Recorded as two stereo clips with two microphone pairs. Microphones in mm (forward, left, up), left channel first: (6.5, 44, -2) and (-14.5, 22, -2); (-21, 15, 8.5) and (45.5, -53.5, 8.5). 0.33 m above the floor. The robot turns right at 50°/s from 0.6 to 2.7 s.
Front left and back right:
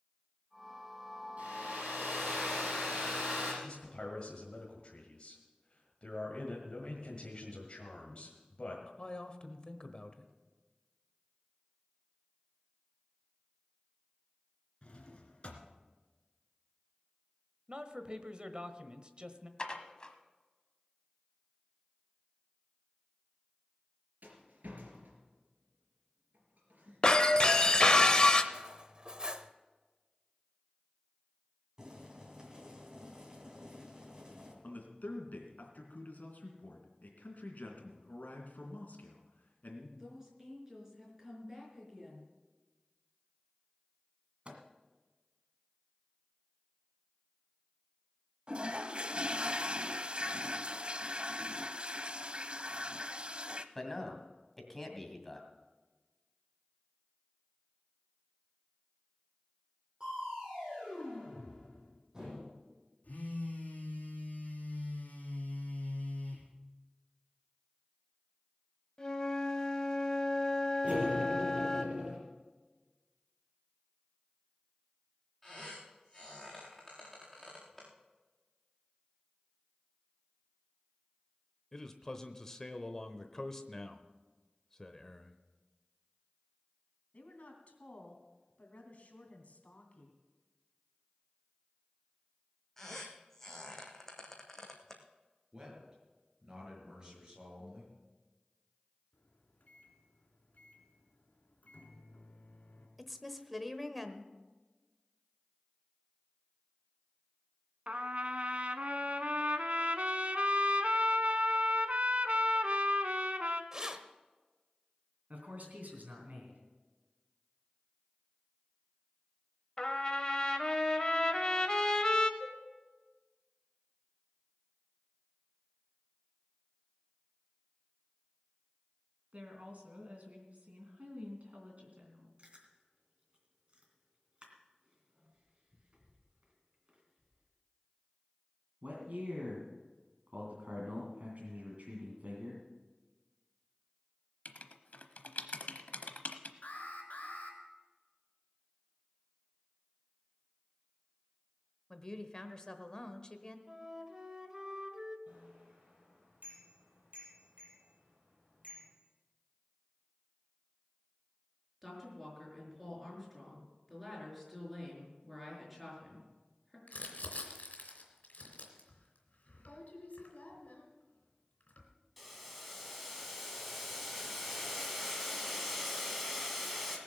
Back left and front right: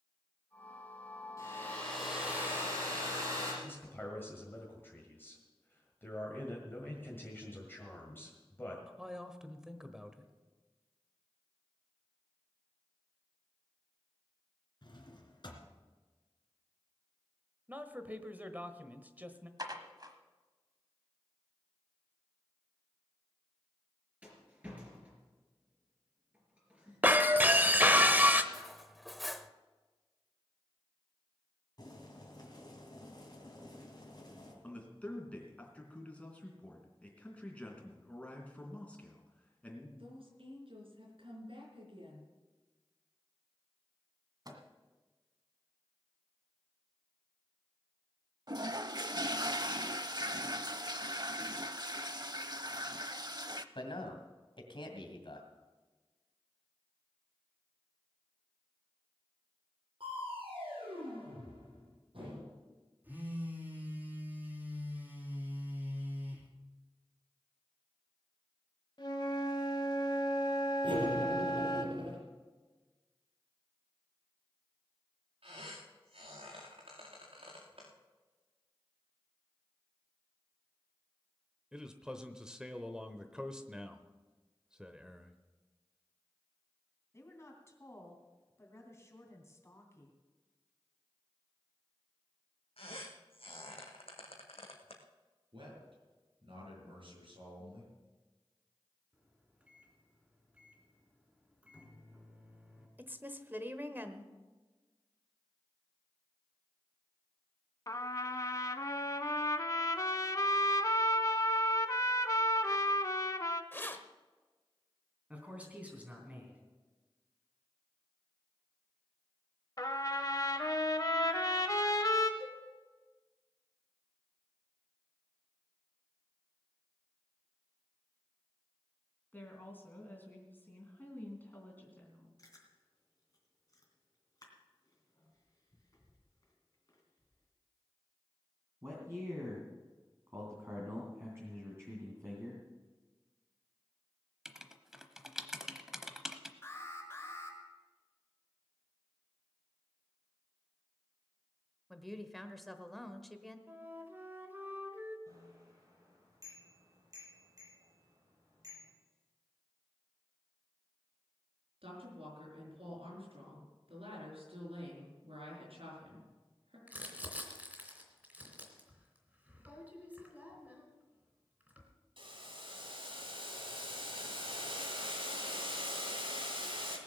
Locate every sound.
1.4 s a hair dryer: 165° right, 7 m; by 3.5 s 100° right, 7 m
3.6 s a man speaking: 75° left, 1.8 m
8.9 s a man speaking: 30° left, 1.1 m
14.8 s a drawer: 95° left, 2.5 m
17.7 s a man speaking: 105° right, 1.1 m
19.6 s dishes clattering: 5° right, 1.2 m
24.2 s a rattle: 120° right, 3.5 m
27.0 s breaking glass: 10° left, 0.8 m
28.5 s cutlery clinking: 130° right, 0.7 m
31.8 s boiling: 170° left, 3 m
34.6 s a man speaking: 60° left, 3 m
40.0 s a woman speaking: 60° right, 4 m
44.5 s a microwave: 90° right, 1.7 m
48.5 s a toilet flushing: 85° right, 0.5 m
53.8 s a man speaking: 130° left, 2.5 m
60.0 s crushing: 65° right, 6.5 m
63.0 s a phone buzzing: 25° left, 3 m
69.0 s a flute: 110° left, 1.3 m
70.8 s cutlery clinking: 80° right, 5 m
75.4 s a squeak: 40° right, 5 m
81.7 s a man speaking: 15° left, 0.9 m
87.1 s a woman speaking: 75° left, 3 m
92.8 s a squeak: 125° left, 2 m
95.5 s a man speaking: 70° right, 6.5 m
99.1 s a microwave: 30° left, 3 m
103.0 s a woman speaking: 50° right, 1.0 m
107.9 s a trumpet: 170° right, 0.6 m
113.7 s keys jangling: 175° right, 0.9 m
115.3 s a man speaking: 120° right, 3.5 m
119.8 s a trumpet: 105° left, 1.2 m
122.4 s a cowbell: 105° right, 5.5 m
129.3 s a woman speaking: 155° right, 3 m
132.4 s chewing: straight behind, 3 m
138.8 s a man speaking: 105° right, 2.5 m
144.4 s writing: 35° left, 0.9 m
146.6 s an alarm: 70° left, 4.5 m
151.9 s a woman speaking: 45° left, 1.1 m
153.7 s a flute: 85° right, 1.3 m
155.3 s a bicycle bell: 100° right, 6.5 m
161.8 s a woman speaking: 45° right, 5.5 m
166.9 s crumpling: 25° left, 3 m
172.2 s boiling: 45° right, 2.5 m